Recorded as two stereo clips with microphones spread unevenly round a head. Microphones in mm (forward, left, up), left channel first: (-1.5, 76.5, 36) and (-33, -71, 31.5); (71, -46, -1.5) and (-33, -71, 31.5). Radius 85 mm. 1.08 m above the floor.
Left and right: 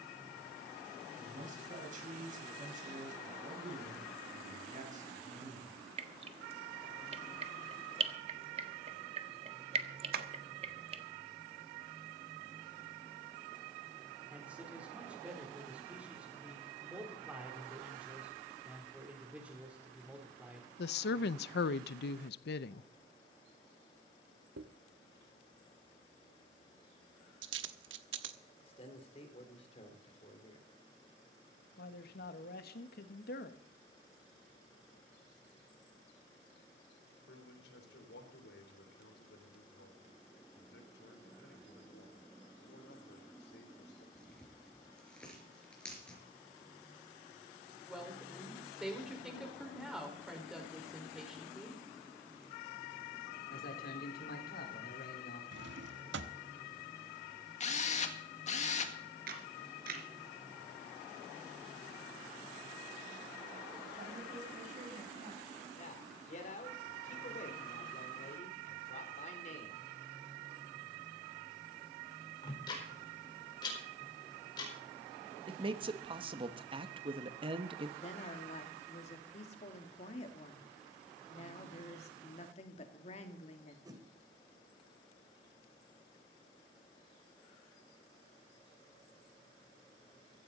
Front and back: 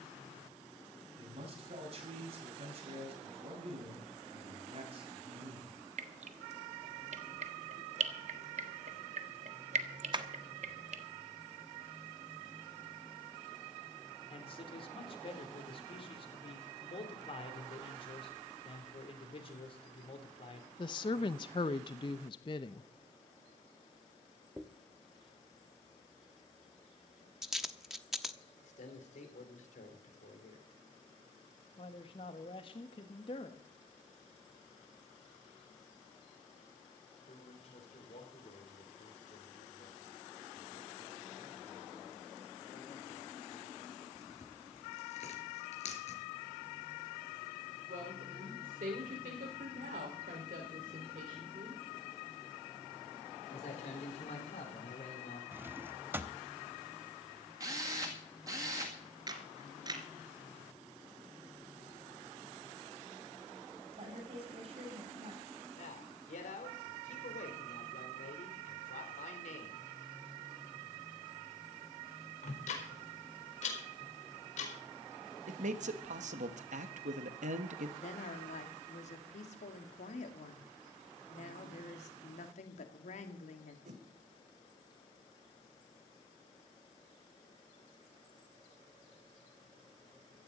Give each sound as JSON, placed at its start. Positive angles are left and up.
{"t": 1.2, "sound": "a man speaking", "azimuth_deg": -140, "distance_m": 6.0}
{"t": 6.0, "sound": "dripping", "azimuth_deg": -155, "distance_m": 1.2}
{"t": 10.1, "sound": "tapping", "azimuth_deg": -125, "distance_m": 1.2}
{"t": 14.3, "sound": "a man speaking", "azimuth_deg": -20, "distance_m": 3.5}
{"t": 20.8, "sound": "a woman speaking", "azimuth_deg": 65, "distance_m": 0.6}
{"t": 24.6, "sound": "a dropped coin", "azimuth_deg": -85, "distance_m": 1.0}
{"t": 28.6, "sound": "a man speaking", "azimuth_deg": 25, "distance_m": 3.0}
{"t": 31.8, "sound": "a man speaking", "azimuth_deg": 55, "distance_m": 1.6}
{"t": 37.3, "sound": "a man speaking", "azimuth_deg": 60, "distance_m": 4.0}
{"t": 44.1, "sound": "tearing paper", "azimuth_deg": -5, "distance_m": 4.5}
{"t": 47.9, "sound": "a woman speaking", "azimuth_deg": 170, "distance_m": 5.0}
{"t": 53.5, "sound": "a man speaking", "azimuth_deg": 50, "distance_m": 4.5}
{"t": 55.5, "sound": "a drawer", "azimuth_deg": -100, "distance_m": 1.1}
{"t": 57.6, "sound": "a drill", "azimuth_deg": 120, "distance_m": 2.0}
{"t": 59.3, "sound": "a camera shutter", "azimuth_deg": -125, "distance_m": 2.5}
{"t": 64.0, "sound": "a woman speaking", "azimuth_deg": -140, "distance_m": 7.0}
{"t": 65.8, "sound": "a man speaking", "azimuth_deg": 30, "distance_m": 4.0}
{"t": 72.4, "sound": "ticking", "azimuth_deg": 15, "distance_m": 4.5}
{"t": 75.5, "sound": "a man speaking", "azimuth_deg": -160, "distance_m": 1.2}
{"t": 78.0, "sound": "a woman speaking", "azimuth_deg": 25, "distance_m": 2.0}
{"t": 83.8, "sound": "a whoosh", "azimuth_deg": -170, "distance_m": 2.0}